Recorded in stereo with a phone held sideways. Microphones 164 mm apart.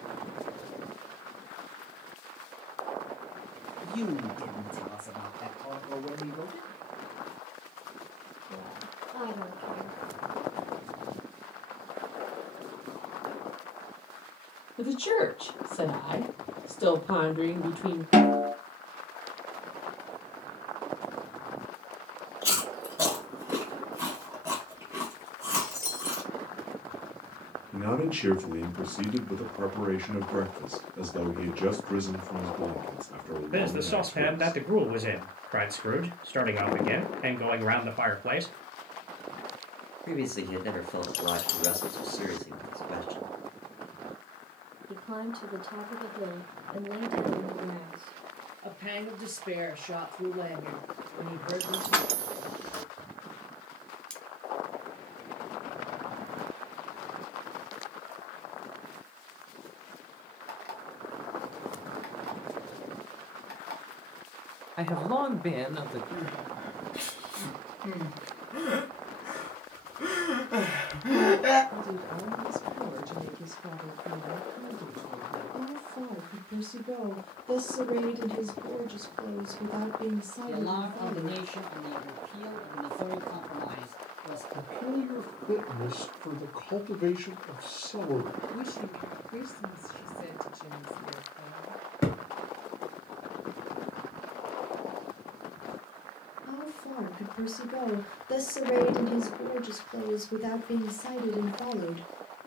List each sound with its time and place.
3.8 s a man speaking: centre (ahead or behind), 0.7 m; by 6.8 s 10° left (ahead or behind), 1.5 m
8.5 s a woman speaking: 35° right (ahead or behind), 1.2 m
14.8 s a woman speaking: 35° left (ahead or behind), 0.9 m
18.1 s a snare drum: 50° right (ahead or behind), 0.7 m
22.4 s chewing: 20° right (ahead or behind), 1.6 m
25.5 s dishes clattering: 70° left (ahead or behind), 1.0 m
27.7 s a man speaking: 10° right (ahead or behind), 1.2 m
33.5 s a man speaking: 70° right (ahead or behind), 0.7 m
40.1 s a man speaking: 70° left (ahead or behind), 0.9 m
44.9 s a woman speaking: 30° right (ahead or behind), 0.9 m
48.6 s a woman speaking: 60° right (ahead or behind), 0.9 m
51.9 s keys jangling: 15° left (ahead or behind), 0.7 m
54.1 s cutlery clinking: 5° left (ahead or behind), 0.6 m
60.5 s an alarm clock: 80° right, 1.0 m
64.8 s a man speaking: centre (ahead or behind), 0.6 m
66.1 s crying: 5° left (ahead or behind), 1.5 m
71.7 s a woman speaking: 25° right (ahead or behind), 0.7 m
75.5 s a woman speaking: 30° right (ahead or behind), 1.4 m
80.5 s a man speaking: 85° left, 1.7 m
84.5 s a man speaking: 70° left (ahead or behind), 1.4 m
88.5 s a woman speaking: 60° left (ahead or behind), 1.0 m
92.0 s a thud: 20° left (ahead or behind), 2.0 m
96.5 s a woman speaking: 60° left (ahead or behind), 1.2 m